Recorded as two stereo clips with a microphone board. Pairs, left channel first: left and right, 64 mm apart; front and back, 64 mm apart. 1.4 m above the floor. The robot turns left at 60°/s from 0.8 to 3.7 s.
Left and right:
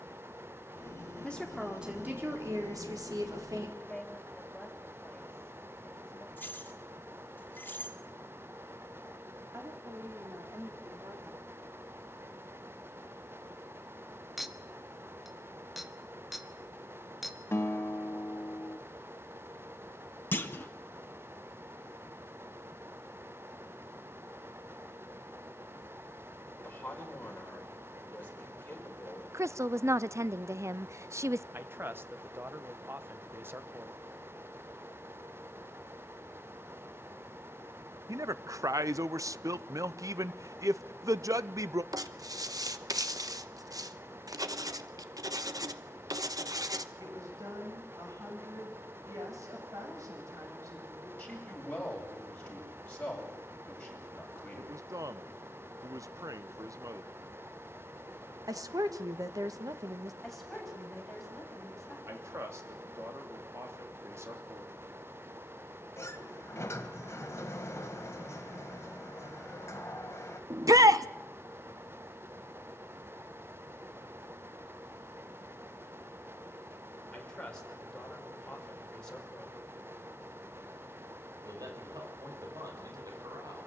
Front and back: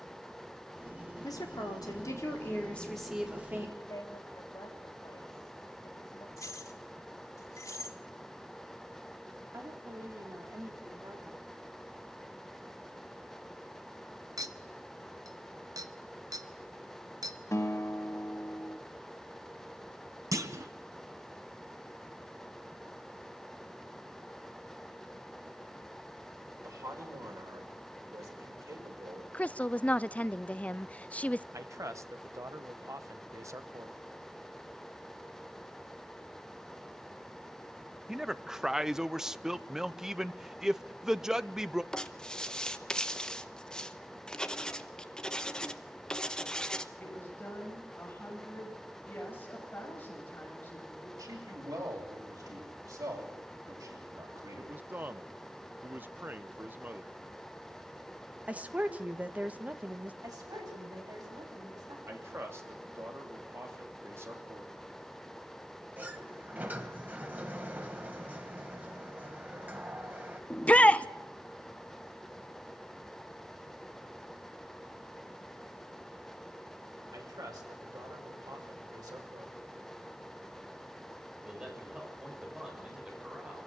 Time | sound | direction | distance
1.2 | a woman speaking | 20° left | 4 m
3.8 | a woman speaking | 15° left | 3.5 m
6.4 | keys jangling | 30° left | 2 m
9.5 | a woman speaking | 135° right | 3 m
14.4 | a clink | straight behind | 1.3 m
17.5 | a guitar | 40° left | 1.7 m
20.3 | a clunk | 145° left | 1.3 m
26.6 | a man speaking | 155° left | 4.5 m
29.3 | a woman speaking | 65° right | 0.5 m
31.5 | a man speaking | 145° right | 1.1 m
38.1 | a man speaking | 100° right | 0.6 m
41.9 | writing | 75° right | 1.0 m
47.0 | a woman speaking | 60° right | 7 m
51.2 | a man speaking | 165° left | 9 m
54.5 | a man speaking | 120° right | 0.9 m
58.5 | a woman speaking | 110° right | 1.4 m
60.2 | a woman speaking | 175° left | 7.5 m
62.1 | a man speaking | 130° right | 3 m
66.0 | a sliding door | 125° left | 1.9 m
70.5 | a shout | 70° right | 0.9 m
77.1 | a man speaking | 165° left | 5.5 m
81.4 | a man speaking | 105° right | 6 m